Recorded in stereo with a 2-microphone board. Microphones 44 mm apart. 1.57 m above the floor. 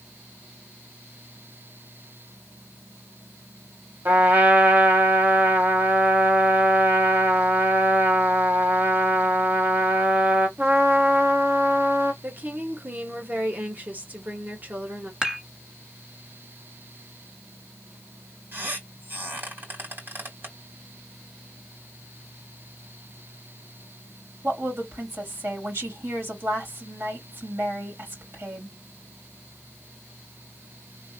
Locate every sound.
4.0 s a trumpet: 45° right (ahead or behind), 1.5 m
10.6 s a trumpet: 55° right (ahead or behind), 0.9 m
12.2 s a woman speaking: 40° right (ahead or behind), 1.4 m
15.2 s dishes clattering: 20° right (ahead or behind), 1.0 m
18.5 s a squeak: 55° right (ahead or behind), 3 m
24.4 s a woman speaking: 70° right (ahead or behind), 3 m